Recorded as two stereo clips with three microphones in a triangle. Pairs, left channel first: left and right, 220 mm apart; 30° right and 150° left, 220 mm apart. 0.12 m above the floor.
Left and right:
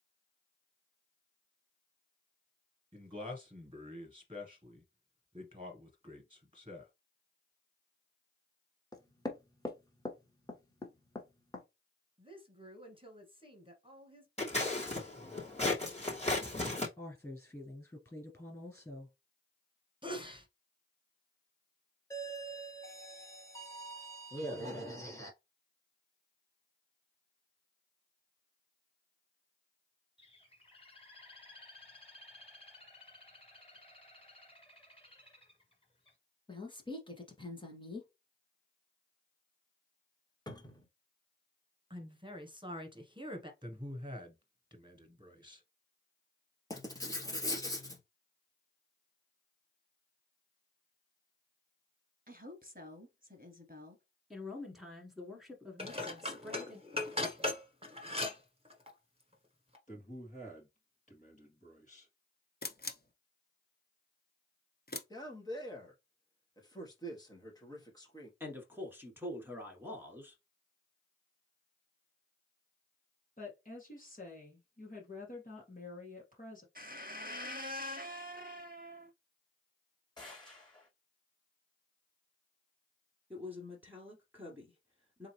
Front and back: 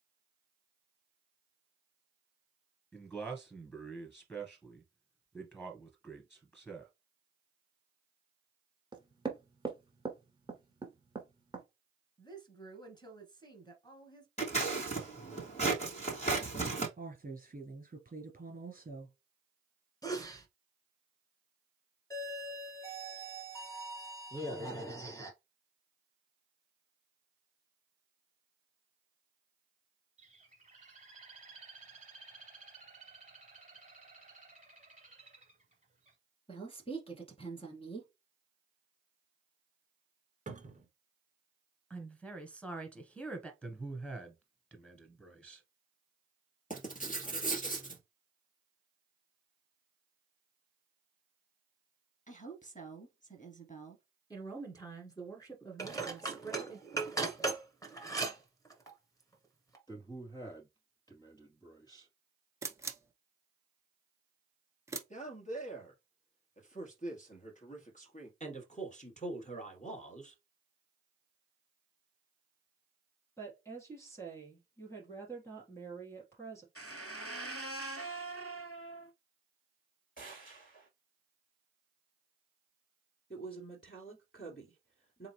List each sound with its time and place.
2.9 s a man speaking: 100° right, 1.2 m
8.9 s knocking: 130° left, 1.2 m
12.2 s a woman speaking: 70° right, 1.5 m
14.4 s scissors: 30° left, 3 m
17.0 s a woman speaking: 160° left, 2.0 m
20.0 s a sneeze: 75° right, 1.1 m
22.1 s a doorbell: 30° left, 1.6 m
30.2 s a bird: 130° left, 1.9 m
36.5 s a woman speaking: 25° left, 1.9 m
40.5 s a cupboard door: 145° left, 0.8 m
41.9 s a woman speaking: 105° right, 1.1 m
43.6 s a man speaking: 105° right, 1.1 m
46.7 s writing: 15° left, 1.9 m
52.3 s a woman speaking: 65° right, 1.4 m
54.3 s a woman speaking: 5° right, 1.3 m
55.8 s dishes clattering: 85° right, 1.0 m
59.9 s a man speaking: 40° left, 3 m
62.6 s a camera shutter: 80° left, 0.7 m
65.1 s a man speaking: 20° left, 2.0 m
68.4 s a man speaking: 15° right, 1.6 m
73.4 s a woman speaking: 45° left, 2.5 m
76.8 s a squeak: 35° right, 0.7 m
80.2 s a gunshot: 20° left, 3 m
83.3 s a woman speaking: 10° right, 1.8 m